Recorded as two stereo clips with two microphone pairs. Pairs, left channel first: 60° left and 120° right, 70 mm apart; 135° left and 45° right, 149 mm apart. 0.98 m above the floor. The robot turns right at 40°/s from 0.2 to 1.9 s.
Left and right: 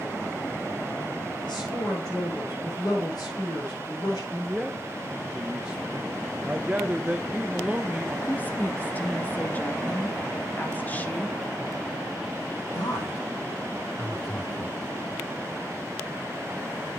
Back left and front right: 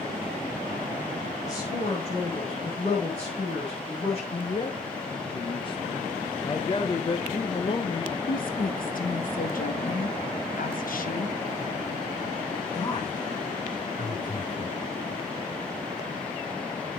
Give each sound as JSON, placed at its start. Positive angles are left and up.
{"t": 1.4, "sound": "a woman speaking", "azimuth_deg": 70, "distance_m": 5.5}
{"t": 4.3, "sound": "a man speaking", "azimuth_deg": 170, "distance_m": 0.7}
{"t": 8.3, "sound": "a woman speaking", "azimuth_deg": 130, "distance_m": 1.3}
{"t": 12.7, "sound": "a man speaking", "azimuth_deg": 75, "distance_m": 7.5}